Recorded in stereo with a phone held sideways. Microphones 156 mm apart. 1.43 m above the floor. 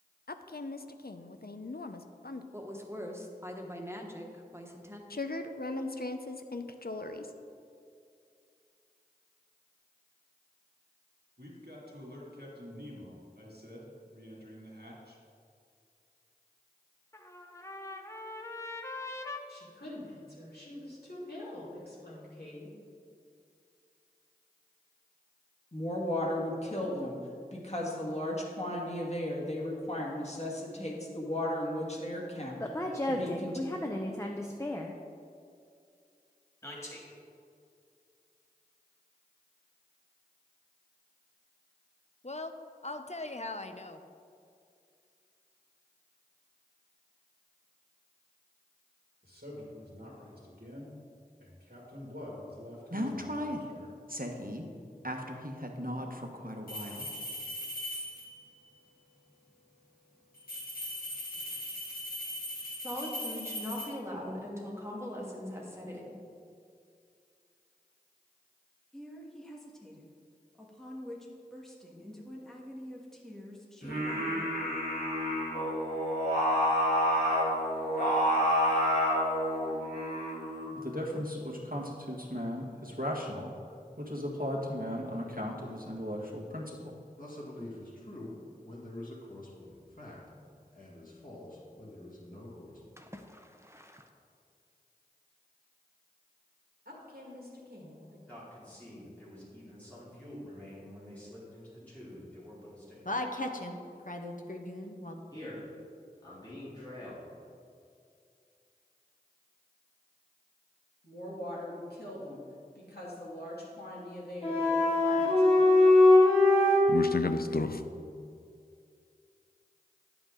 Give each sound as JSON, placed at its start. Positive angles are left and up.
{"t": 0.3, "sound": "a woman speaking", "side_deg": 70, "distance_m": 0.5}
{"t": 2.5, "sound": "a woman speaking", "side_deg": -15, "distance_m": 1.0}
{"t": 5.1, "sound": "a woman speaking", "side_deg": 70, "distance_m": 0.6}
{"t": 11.4, "sound": "a man speaking", "side_deg": -85, "distance_m": 2.5}
{"t": 17.1, "sound": "a trumpet", "side_deg": 20, "distance_m": 0.6}
{"t": 19.5, "sound": "a woman speaking", "side_deg": 75, "distance_m": 3.5}
{"t": 25.7, "sound": "a woman speaking", "side_deg": 40, "distance_m": 1.7}
{"t": 32.6, "sound": "a woman speaking", "side_deg": 15, "distance_m": 0.6}
{"t": 36.6, "sound": "a man speaking", "side_deg": 15, "distance_m": 2.0}
{"t": 42.2, "sound": "a woman speaking", "side_deg": 45, "distance_m": 0.6}
{"t": 49.2, "sound": "a man speaking", "side_deg": -80, "distance_m": 2.0}
{"t": 52.9, "sound": "a woman speaking", "side_deg": -60, "distance_m": 0.9}
{"t": 56.7, "sound": "a bell", "side_deg": 70, "distance_m": 2.5}
{"t": 62.8, "sound": "a woman speaking", "side_deg": -15, "distance_m": 1.8}
{"t": 68.9, "sound": "a woman speaking", "side_deg": 5, "distance_m": 1.6}
{"t": 73.8, "sound": "singing", "side_deg": 80, "distance_m": 3.5}
{"t": 80.8, "sound": "a man speaking", "side_deg": -60, "distance_m": 1.7}
{"t": 87.2, "sound": "a man speaking", "side_deg": 55, "distance_m": 2.5}
{"t": 93.0, "sound": "a splash", "side_deg": -15, "distance_m": 0.6}
{"t": 96.8, "sound": "a woman speaking", "side_deg": -80, "distance_m": 1.7}
{"t": 98.3, "sound": "a man speaking", "side_deg": 10, "distance_m": 3.0}
{"t": 103.0, "sound": "a woman speaking", "side_deg": 55, "distance_m": 0.9}
{"t": 105.3, "sound": "a man speaking", "side_deg": 25, "distance_m": 3.0}
{"t": 111.0, "sound": "a woman speaking", "side_deg": 80, "distance_m": 2.5}
{"t": 114.4, "sound": "a flute", "side_deg": 35, "distance_m": 2.0}
{"t": 116.9, "sound": "a man speaking", "side_deg": 70, "distance_m": 0.5}